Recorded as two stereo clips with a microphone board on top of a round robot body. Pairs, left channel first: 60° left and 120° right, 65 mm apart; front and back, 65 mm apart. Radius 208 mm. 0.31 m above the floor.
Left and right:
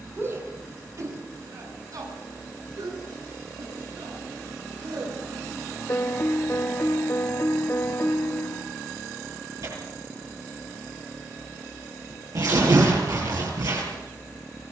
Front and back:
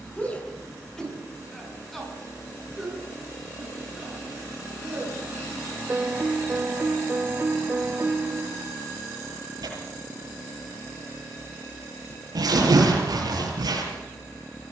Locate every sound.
0.1 s a shout: 70° right, 4.5 m; by 5.8 s 105° right, 11.5 m
5.9 s a piano: 115° left, 0.6 m
9.6 s tearing paper: 155° right, 7.5 m